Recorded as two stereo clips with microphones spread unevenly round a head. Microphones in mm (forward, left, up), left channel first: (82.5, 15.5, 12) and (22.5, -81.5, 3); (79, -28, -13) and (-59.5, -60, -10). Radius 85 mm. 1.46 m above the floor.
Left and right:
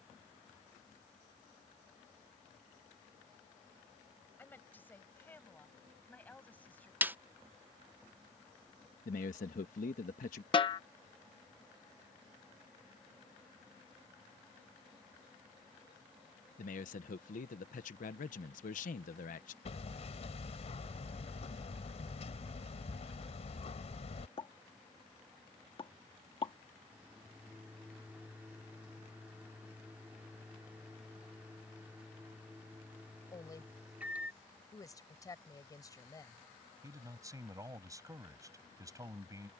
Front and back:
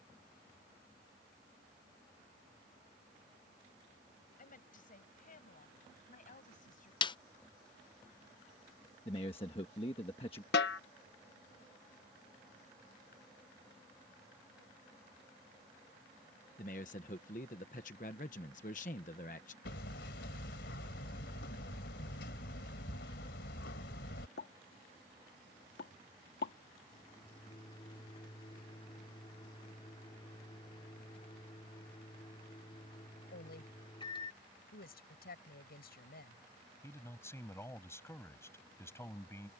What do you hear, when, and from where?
4.4 s a woman speaking: 15° right
7.0 s a snare drum: 45° right
9.1 s a man speaking: 70° left
10.5 s a snare drum: 10° left
16.6 s a man speaking: 60° left
19.6 s hammering: 30° left
24.4 s a pop: 20° left
26.9 s a microwave: 45° right
33.3 s a woman speaking: straight ahead
36.8 s a man speaking: 60° right